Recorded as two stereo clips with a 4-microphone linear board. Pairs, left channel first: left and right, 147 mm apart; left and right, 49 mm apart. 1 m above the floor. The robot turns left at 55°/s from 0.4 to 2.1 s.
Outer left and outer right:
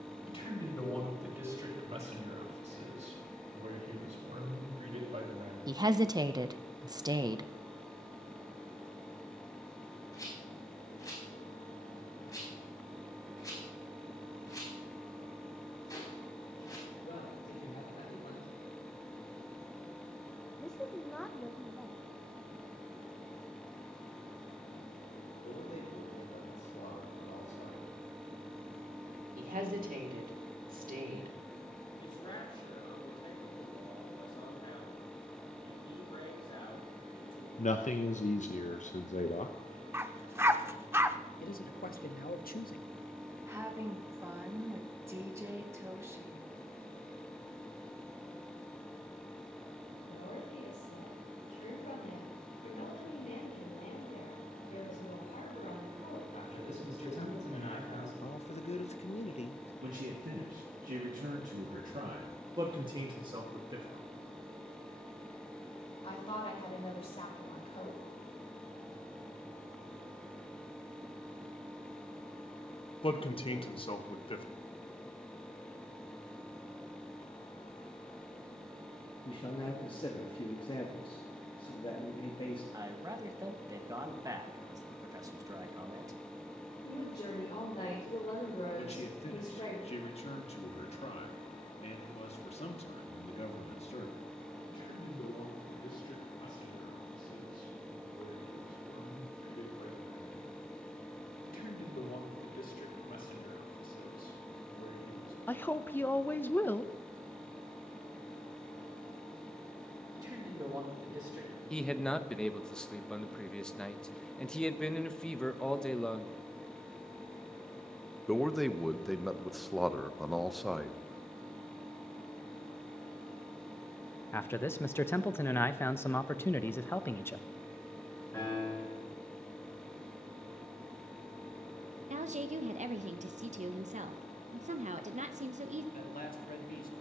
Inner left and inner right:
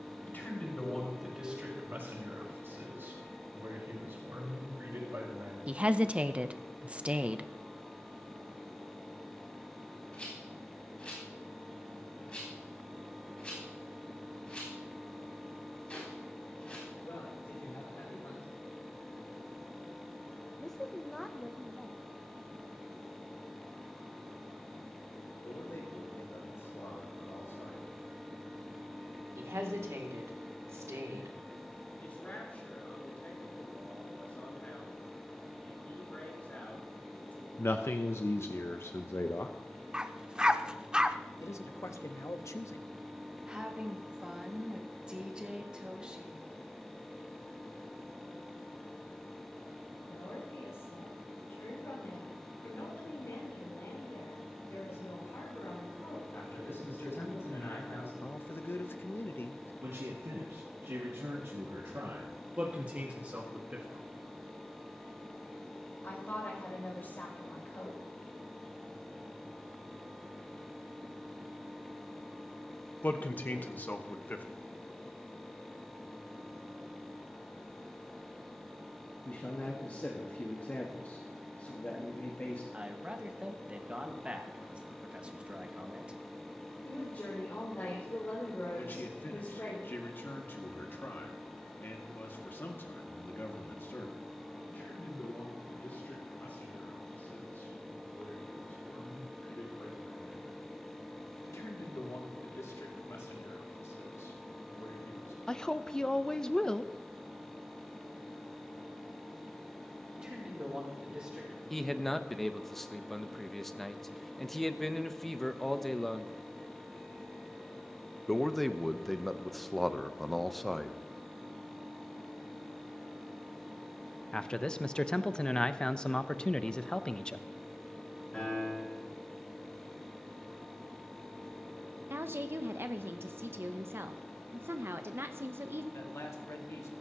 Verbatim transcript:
attended to one of the district messenger offices, where he was warmly greeted by the men. He hesitated, stayed. This is not working well. He hesitated, stayed. His rapture on the technical wall was unbounded. He breaks out. Nothing is easier, said Zadok. What is the question now of choosing? Having fun with D J Toshi. Dorothea said, truth or man, for no free man can land there. There is no harbor on the coast. After this, Mister Templeton and I found all for the good of the community. When she had finished, she returned to her tribe, but contained himself with difficulty. I thought I had another sack on my coat. But contained himself with difficulty. We shall now consider a few examples, so that we may base... I rather think they've gone bad, was the professor's dry comment. We've journeyed all night through lemon groves. When she had finished, she returned to her tribe, and was for some time in the government service. He turned into one of the district messenger offices, where he was warmly greeted by the men. He turned into one of the district messenger offices, where he was... I hope he always will. One of the district. He had not been able to sleep on the previous night, and he had been in a fever all day long. Go where they would, they met with slaughter on all sides. After this, Mister Templeton and I found some opportunities of helping each other. Al Jehu had everything to see to himself, and somehow it did not seem so easy. That last red beast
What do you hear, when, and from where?
0.3 s a man speaking: 40° left, 4.5 m; by 5.6 s 55° right, 4.5 m
5.7 s a woman speaking: 25° right (ahead or behind), 0.6 m
10.1 s a rattle: 25° left (ahead or behind), 5 m
17.0 s a man speaking: 60° left (ahead or behind), 3 m
20.6 s a woman speaking: 5° left (ahead or behind), 0.5 m
25.4 s a man speaking: 55° left (ahead or behind), 6 m
29.4 s a woman speaking: 70° right (ahead or behind), 2.5 m
32.0 s a man speaking: 35° left (ahead or behind), 4 m
37.6 s a man speaking: 55° left (ahead or behind), 0.6 m
39.9 s a dog barking: 15° right (ahead or behind), 0.6 m
41.4 s a man speaking: 80° left, 1.0 m
43.5 s a woman speaking: 20° right (ahead or behind), 1.8 m
50.1 s a woman speaking: 60° left (ahead or behind), 6.5 m
56.3 s a man speaking: 55° left (ahead or behind), 7 m
58.2 s a man speaking: 45° left (ahead or behind), 0.7 m
59.8 s a man speaking: 65° right (ahead or behind), 1.8 m
62.6 s a man speaking: 30° right (ahead or behind), 1.5 m
66.0 s a woman speaking: 40° left (ahead or behind), 4 m
73.0 s a man speaking: 35° left (ahead or behind), 1.1 m
79.2 s a man speaking: 35° left (ahead or behind), 1.4 m
82.7 s a man speaking: 25° right (ahead or behind), 1.4 m
86.8 s a woman speaking: 45° left (ahead or behind), 3 m
88.8 s a man speaking: 45° left (ahead or behind), 1.9 m
94.7 s a man speaking: 50° left (ahead or behind), 4 m
101.5 s a man speaking: 75° left (ahead or behind), 2.5 m
105.5 s a woman speaking: 15° left (ahead or behind), 0.6 m
110.1 s a man speaking: 25° right (ahead or behind), 5.5 m
111.7 s a man speaking: 5° left (ahead or behind), 0.7 m
118.3 s a man speaking: centre (ahead or behind), 0.7 m
124.3 s a man speaking: 15° left (ahead or behind), 0.6 m
128.3 s a piano: 20° left (ahead or behind), 5.5 m
132.1 s a woman speaking: 55° right (ahead or behind), 0.7 m
135.9 s a man speaking: 70° left (ahead or behind), 1.7 m